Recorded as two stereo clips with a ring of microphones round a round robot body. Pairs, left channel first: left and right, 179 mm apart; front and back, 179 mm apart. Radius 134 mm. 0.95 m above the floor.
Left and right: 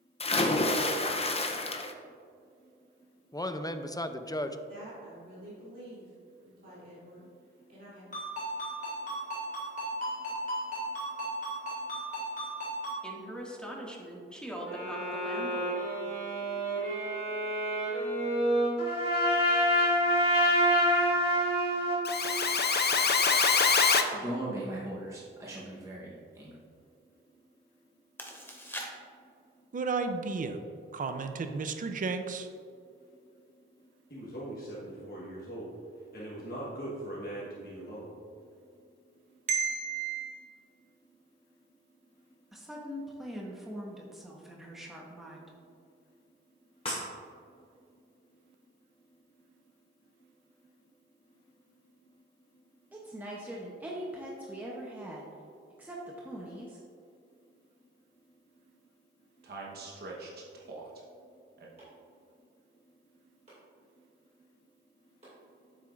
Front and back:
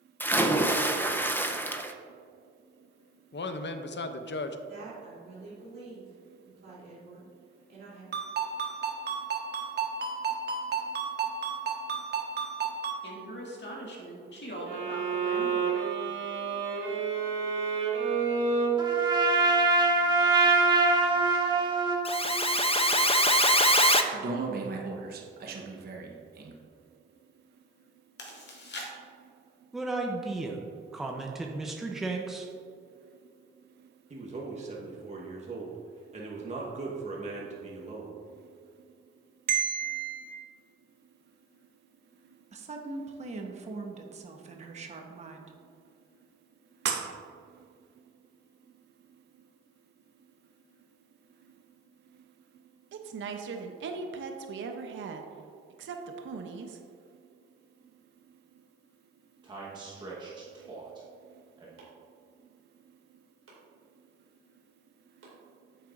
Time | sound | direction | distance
0.2 | a splash | 70° left | 0.6 m
3.3 | a man speaking | 20° left | 0.6 m
4.7 | a woman speaking | 140° right | 2.5 m
8.1 | a ringtone | 150° left | 1.4 m
13.0 | a woman speaking | 5° left | 1.9 m
14.7 | a violin | 175° left | 1.6 m
18.8 | a trumpet | 115° left | 1.6 m
22.1 | an alarm | 60° left | 0.6 m
24.1 | a man speaking | 165° right | 0.9 m
28.2 | chewing | 15° left | 1.2 m
29.7 | a man speaking | 95° right | 0.6 m
34.1 | a man speaking | 130° left | 1.3 m
39.5 | a bell | 140° right | 0.6 m
42.5 | a woman speaking | 175° right | 0.9 m
46.9 | breaking glass | 160° left | 1.2 m
52.9 | a woman speaking | 170° right | 0.6 m
59.4 | a man speaking | 115° right | 1.1 m
61.8 | chopping | 155° right | 2.5 m